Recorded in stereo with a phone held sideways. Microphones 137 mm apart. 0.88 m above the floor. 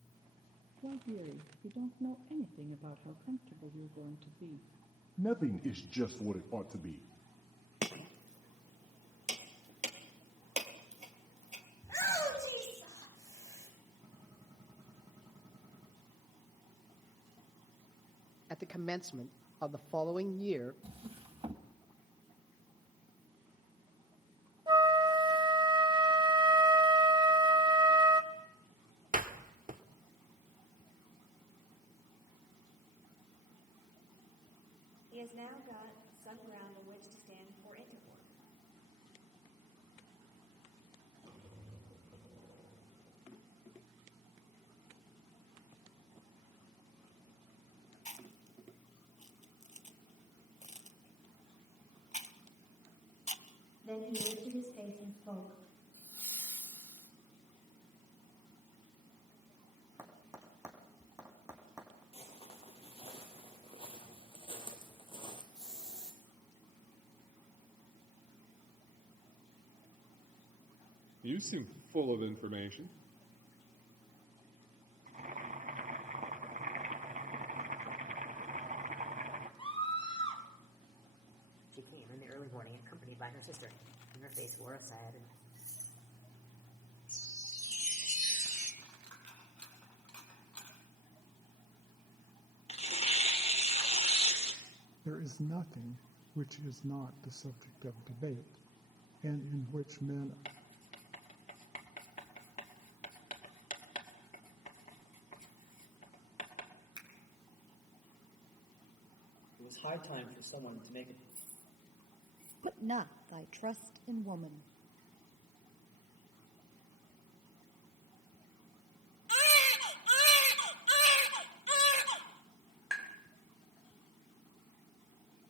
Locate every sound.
0.8 s a woman speaking: 55° right (ahead or behind), 1.3 m
5.2 s a man speaking: 5° left (ahead or behind), 1.4 m
7.8 s chopping: 60° right (ahead or behind), 2.5 m
11.8 s a shout: 20° left (ahead or behind), 5 m
14.0 s a gunshot: 30° right (ahead or behind), 8.5 m
18.5 s a man speaking: 5° left (ahead or behind), 0.6 m
20.8 s a drawer: 45° right (ahead or behind), 1.9 m
24.7 s a flute: 35° right (ahead or behind), 2 m
29.1 s a door slam: 75° right (ahead or behind), 1.6 m
35.1 s a woman speaking: 70° right (ahead or behind), 5 m
41.3 s a squeak: 30° right (ahead or behind), 7 m
48.0 s chewing: 60° left (ahead or behind), 1.1 m
53.8 s a woman speaking: 5° right (ahead or behind), 6.5 m
55.9 s laughter: 15° left (ahead or behind), 3 m
60.0 s tapping: 20° right (ahead or behind), 4 m
62.1 s footsteps: 45° left (ahead or behind), 7.5 m; by 65.4 s 35° left (ahead or behind), 4 m
65.5 s a hiss: 5° left (ahead or behind), 5 m
71.2 s a man speaking: 70° right (ahead or behind), 1.4 m
75.1 s boiling: 70° right (ahead or behind), 1.8 m
79.6 s a scream: 35° left (ahead or behind), 8 m
81.7 s a man speaking: 20° left (ahead or behind), 3 m
84.3 s keys jangling: 25° right (ahead or behind), 3.5 m
87.1 s a chime: 70° left (ahead or behind), 3 m
88.8 s a dropped coin: 10° left (ahead or behind), 4.5 m
92.7 s tearing paper: 50° left (ahead or behind), 3.5 m
95.0 s a man speaking: 30° right (ahead or behind), 0.8 m
100.5 s writing: 70° left (ahead or behind), 2.5 m
107.0 s a finger snap: 35° right (ahead or behind), 6 m
109.6 s a man speaking: 80° left, 3.5 m
111.3 s keys jangling: 75° right (ahead or behind), 4.5 m
112.6 s a woman speaking: 65° right (ahead or behind), 0.8 m
119.3 s a baby crying: 60° left (ahead or behind), 1.8 m
122.9 s tapping: 5° right (ahead or behind), 6 m